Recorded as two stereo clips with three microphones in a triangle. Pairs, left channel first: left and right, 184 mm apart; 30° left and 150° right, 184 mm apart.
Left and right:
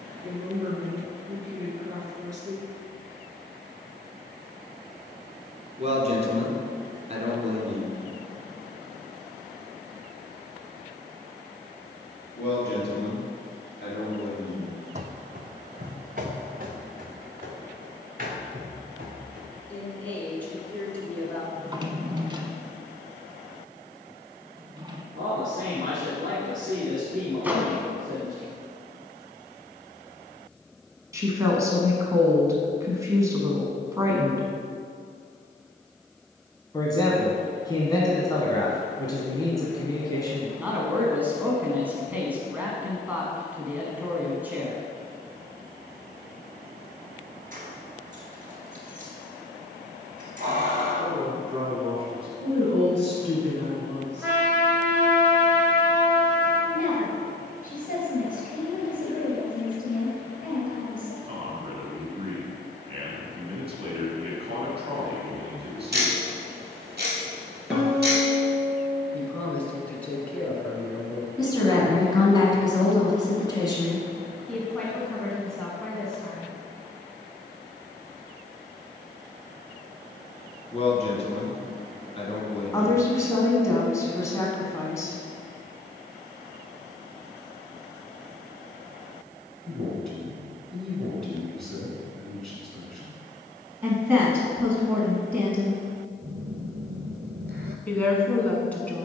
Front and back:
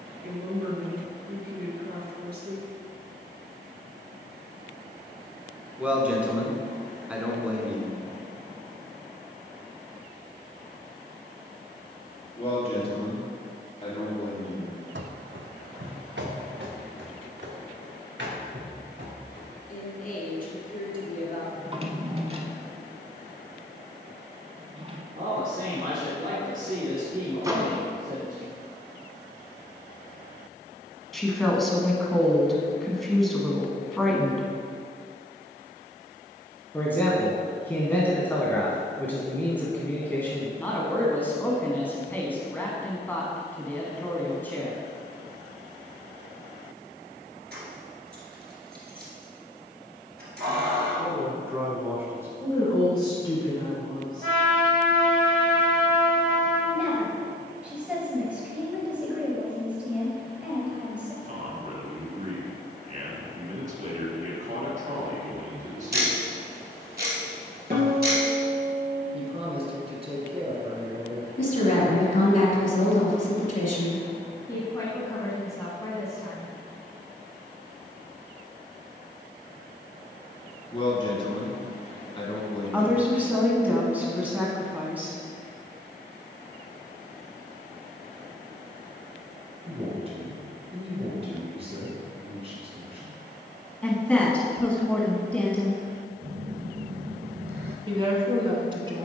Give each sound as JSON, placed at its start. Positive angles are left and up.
{"t": 0.2, "sound": "a woman speaking", "azimuth_deg": -160, "distance_m": 1.9}
{"t": 5.8, "sound": "a man speaking", "azimuth_deg": -70, "distance_m": 1.3}
{"t": 12.4, "sound": "a man speaking", "azimuth_deg": 85, "distance_m": 2.5}
{"t": 14.9, "sound": "running footsteps", "azimuth_deg": -145, "distance_m": 0.6}
{"t": 19.7, "sound": "a woman speaking", "azimuth_deg": 10, "distance_m": 1.8}
{"t": 21.6, "sound": "a drawer", "azimuth_deg": -135, "distance_m": 0.6}
{"t": 25.1, "sound": "a man speaking", "azimuth_deg": -120, "distance_m": 2.0}
{"t": 27.4, "sound": "a microwave", "azimuth_deg": -150, "distance_m": 0.9}
{"t": 31.1, "sound": "a woman speaking", "azimuth_deg": -60, "distance_m": 1.0}
{"t": 36.7, "sound": "a man speaking", "azimuth_deg": 90, "distance_m": 1.1}
{"t": 40.6, "sound": "a man speaking", "azimuth_deg": -30, "distance_m": 1.2}
{"t": 47.5, "sound": "keys jangling", "azimuth_deg": -130, "distance_m": 1.6}
{"t": 51.0, "sound": "a man speaking", "azimuth_deg": -85, "distance_m": 1.8}
{"t": 52.4, "sound": "a woman speaking", "azimuth_deg": 70, "distance_m": 1.4}
{"t": 54.2, "sound": "a trumpet", "azimuth_deg": -170, "distance_m": 2.5}
{"t": 56.7, "sound": "a woman speaking", "azimuth_deg": 130, "distance_m": 2.5}
{"t": 61.2, "sound": "a man speaking", "azimuth_deg": -135, "distance_m": 1.8}
{"t": 65.9, "sound": "ticking", "azimuth_deg": -120, "distance_m": 2.0}
{"t": 67.7, "sound": "a guitar", "azimuth_deg": -175, "distance_m": 2.5}
{"t": 69.1, "sound": "a man speaking", "azimuth_deg": 170, "distance_m": 1.5}
{"t": 71.4, "sound": "a woman speaking", "azimuth_deg": 30, "distance_m": 1.9}
{"t": 74.5, "sound": "a woman speaking", "azimuth_deg": 10, "distance_m": 1.1}
{"t": 80.7, "sound": "a man speaking", "azimuth_deg": 65, "distance_m": 1.5}
{"t": 82.7, "sound": "a woman speaking", "azimuth_deg": 140, "distance_m": 1.3}
{"t": 89.7, "sound": "a man speaking", "azimuth_deg": 175, "distance_m": 1.9}
{"t": 93.8, "sound": "a woman speaking", "azimuth_deg": -40, "distance_m": 1.0}
{"t": 96.2, "sound": "a phone buzzing", "azimuth_deg": -120, "distance_m": 0.8}
{"t": 97.9, "sound": "a woman speaking", "azimuth_deg": 165, "distance_m": 1.2}